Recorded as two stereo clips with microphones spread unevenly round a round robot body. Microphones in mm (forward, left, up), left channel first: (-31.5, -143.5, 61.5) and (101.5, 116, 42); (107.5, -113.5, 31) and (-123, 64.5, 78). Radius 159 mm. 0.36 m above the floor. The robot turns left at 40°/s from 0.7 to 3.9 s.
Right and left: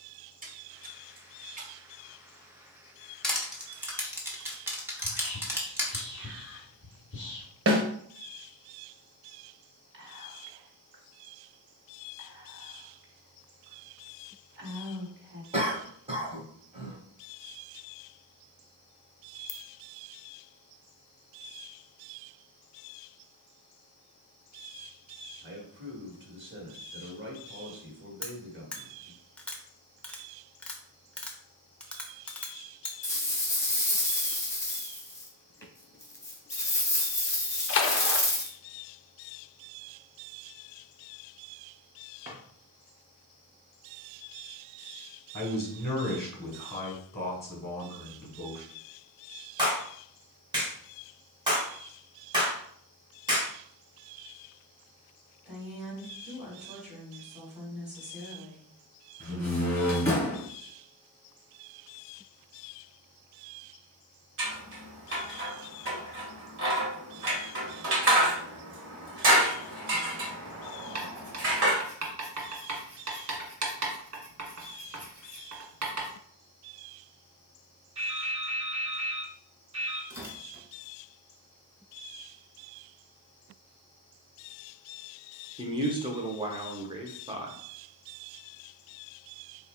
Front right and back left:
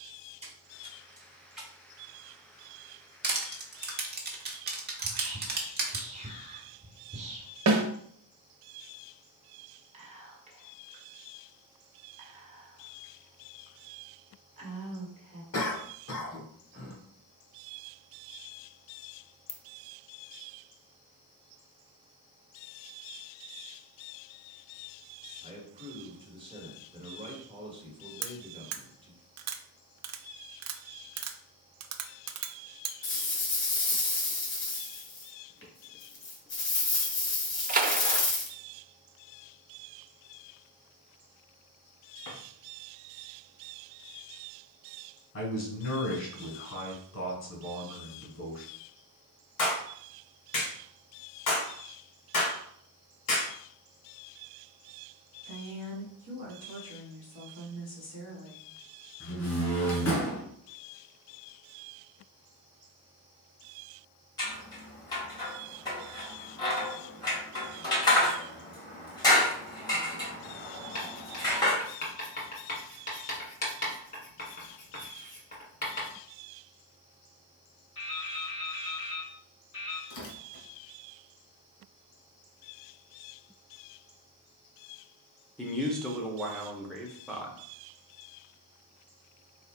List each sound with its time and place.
0.4 s a splash: 75° left, 1.1 m; by 1.7 s 35° left, 1.1 m
3.2 s crushing: 150° left, 1.2 m; by 6.0 s 125° left, 1.2 m
5.0 s whispering: 150° right, 1.3 m
7.7 s a snare drum: 110° left, 0.9 m
9.9 s whispering: 75° left, 1.7 m
15.5 s a cough: 5° right, 2 m
19.5 s a ringtone: 65° right, 0.7 m
25.4 s a man speaking: 65° left, 1.5 m
28.2 s cutlery clinking: 155° left, 0.5 m
33.0 s a rattle: 35° right, 1.6 m
37.7 s a splash: 155° right, 0.6 m
42.2 s a drawer: 20° right, 2.5 m
45.3 s a man speaking: 35° right, 1.8 m
49.6 s a clap: 10° right, 2.5 m
55.5 s a woman speaking: straight ahead, 2.5 m
59.2 s a door slam: 35° right, 2 m
64.4 s scissors: 30° left, 1.6 m
71.0 s writing: 25° left, 1.7 m
78.0 s dripping: 5° right, 2.5 m
80.1 s tearing paper: 20° right, 2 m
85.6 s a man speaking: 25° left, 0.8 m